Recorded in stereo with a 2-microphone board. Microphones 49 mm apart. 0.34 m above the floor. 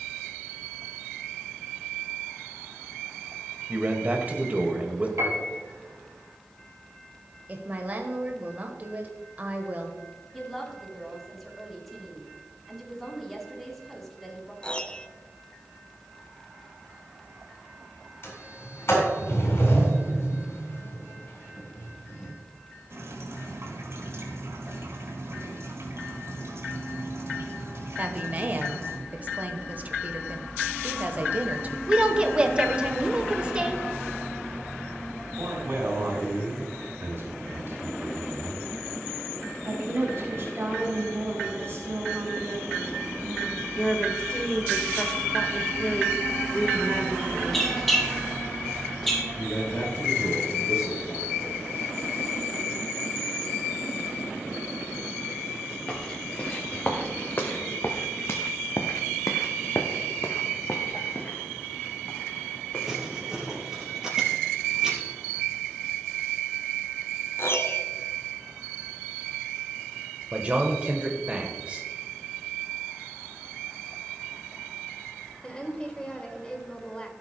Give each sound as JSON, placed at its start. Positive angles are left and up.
{"t": 3.7, "sound": "a man speaking", "side_deg": -30, "distance_m": 1.5}
{"t": 5.2, "sound": "a piano", "side_deg": -70, "distance_m": 3.5}
{"t": 7.5, "sound": "a woman speaking", "side_deg": -30, "distance_m": 1.1}
{"t": 10.3, "sound": "a woman speaking", "side_deg": 5, "distance_m": 3.0}
{"t": 14.6, "sound": "a piano", "side_deg": 20, "distance_m": 0.6}
{"t": 18.2, "sound": "a sliding door", "side_deg": 55, "distance_m": 3.5}
{"t": 22.9, "sound": "dripping", "side_deg": -60, "distance_m": 3.5}
{"t": 28.0, "sound": "a woman speaking", "side_deg": -35, "distance_m": 1.1}
{"t": 31.9, "sound": "a woman speaking", "side_deg": -20, "distance_m": 0.9}
{"t": 35.4, "sound": "a man speaking", "side_deg": -50, "distance_m": 4.0}
{"t": 39.6, "sound": "a woman speaking", "side_deg": -55, "distance_m": 3.0}
{"t": 43.8, "sound": "a woman speaking", "side_deg": 15, "distance_m": 1.3}
{"t": 47.5, "sound": "a squeak", "side_deg": 5, "distance_m": 1.9}
{"t": 49.4, "sound": "a man speaking", "side_deg": 50, "distance_m": 5.0}
{"t": 55.9, "sound": "footsteps", "side_deg": 20, "distance_m": 3.0}
{"t": 62.9, "sound": "crumpling", "side_deg": -10, "distance_m": 3.5}
{"t": 67.4, "sound": "a piano", "side_deg": 55, "distance_m": 0.7}
{"t": 70.3, "sound": "a man speaking", "side_deg": -25, "distance_m": 1.1}
{"t": 75.4, "sound": "a woman speaking", "side_deg": 20, "distance_m": 1.5}